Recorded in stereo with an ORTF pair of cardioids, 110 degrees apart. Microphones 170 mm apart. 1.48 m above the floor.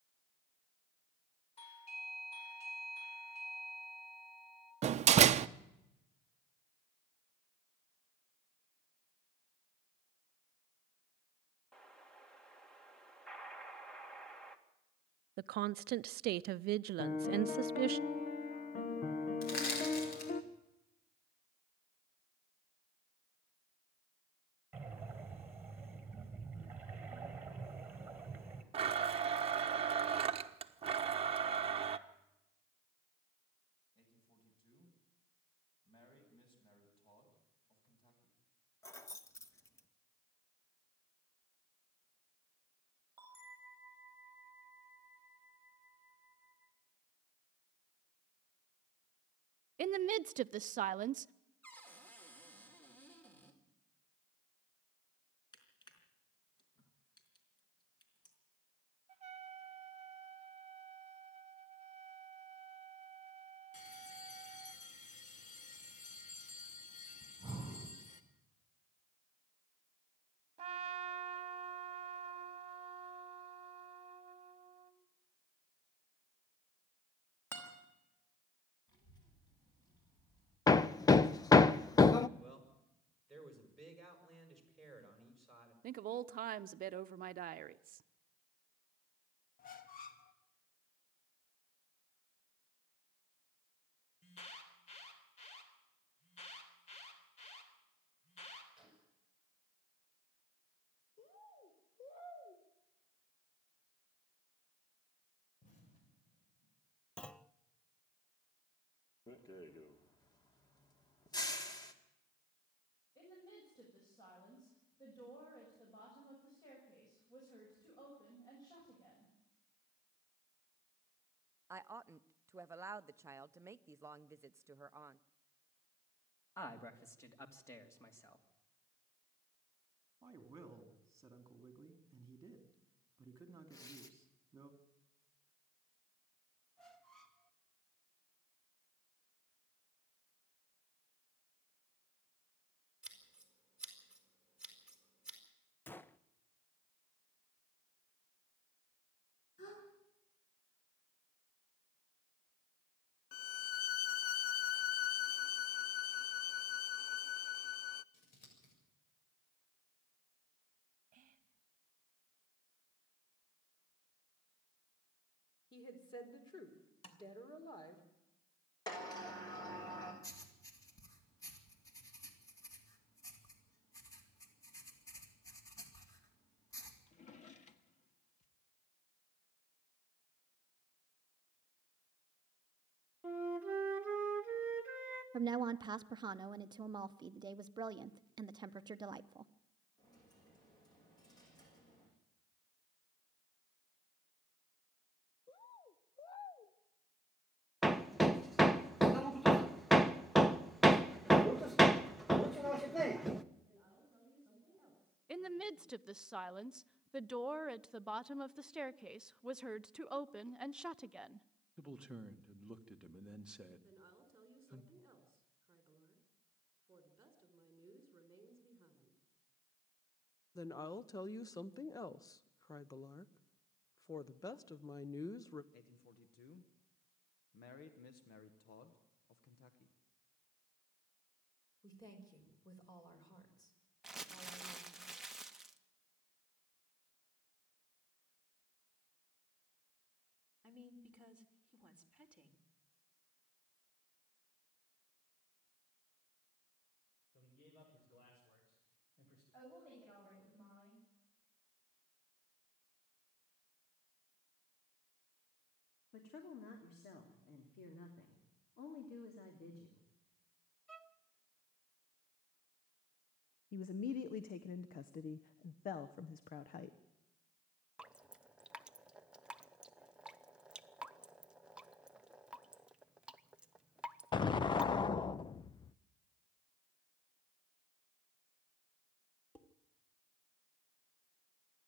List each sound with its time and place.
1.6 s a doorbell: 40° left, 4 m
4.8 s a door slam: 45° right, 0.8 m
11.7 s an explosion: 5° left, 2 m
15.4 s a woman speaking: 65° right, 0.5 m
17.0 s a piano: 50° left, 1.6 m
19.4 s crushing: 65° left, 5.5 m
24.7 s breathing: 15° right, 3.5 m
28.7 s a blender: 35° right, 1.2 m
34.0 s a man speaking: 30° left, 8.5 m
38.8 s keys jangling: 15° left, 1.4 m
43.2 s a bell: 20° right, 6.5 m
49.8 s a woman speaking: 50° right, 0.5 m
51.6 s a cupboard door: 10° left, 3 m
55.5 s crushing: 25° left, 4.5 m
59.1 s a trumpet: 40° right, 1.0 m
63.7 s a bell: 50° left, 2 m
67.2 s breathing: 10° right, 5.5 m
70.6 s a trumpet: 40° right, 1.7 m
77.5 s a guitar: 15° left, 5.5 m
78.9 s a child speaking: 25° left, 8.5 m
80.7 s hammering: 20° left, 0.6 m
82.4 s a man speaking: straight ahead, 7 m
85.8 s a woman speaking: 55° right, 0.8 m
89.6 s a squeak: 60° left, 1.6 m
94.2 s an alarm: 40° left, 4 m
98.8 s a gunshot: 5° right, 8 m
101.2 s a bird: 40° left, 3.5 m
105.6 s an explosion: 45° left, 4.5 m
107.2 s a clunk: 5° left, 0.6 m
109.3 s a rattle: 25° left, 2 m
113.2 s a woman speaking: 25° left, 8 m
121.7 s a woman speaking: 15° right, 0.7 m
126.6 s a man speaking: 15° left, 2.5 m
130.2 s a man speaking: 20° right, 4 m
133.7 s tearing paper: 20° left, 1.9 m
136.8 s a squeak: 5° left, 1.8 m
143.0 s scissors: 5° right, 4.5 m
145.9 s a gunshot: 10° left, 0.7 m
149.6 s a gasp: 45° left, 6.5 m
153.3 s a violin: 70° left, 0.5 m
158.1 s scissors: 70° left, 7.5 m
161.1 s whispering: 55° right, 1.3 m
165.7 s a woman speaking: 25° left, 4 m
167.0 s tapping: 35° left, 3 m
168.9 s a sliding door: 25° left, 7.5 m
170.2 s writing: 20° left, 3.5 m
177.1 s a drawer: 45° left, 1.8 m
183.2 s a flute: 10° right, 2.5 m
185.3 s a woman speaking: 25° right, 0.9 m
190.0 s a dropped coin: 25° left, 7 m
195.5 s a bird: 30° left, 1.0 m
197.8 s hammering: straight ahead, 1.0 m
203.6 s a woman speaking: 10° right, 8.5 m
205.3 s a woman speaking: 5° right, 0.6 m
211.8 s a man speaking: 5° right, 1.6 m
213.8 s a woman speaking: 15° right, 5 m
220.6 s a woman speaking: 20° left, 1.0 m
225.7 s a man speaking: 65° left, 1.6 m
231.8 s a woman speaking: 20° left, 6 m
234.0 s crumpling: straight ahead, 1.4 m
240.6 s a woman speaking: 5° right, 3.5 m
247.3 s a man speaking: 55° left, 7.5 m
249.5 s a woman speaking: 10° left, 10 m
256.1 s a woman speaking: 70° left, 3 m
260.9 s a violin: 5° left, 1.2 m
263.7 s a woman speaking: 60° left, 1.2 m
268.0 s dripping: 5° right, 0.8 m
274.3 s an explosion: 30° left, 0.6 m
279.6 s dishes clattering: 10° left, 2.5 m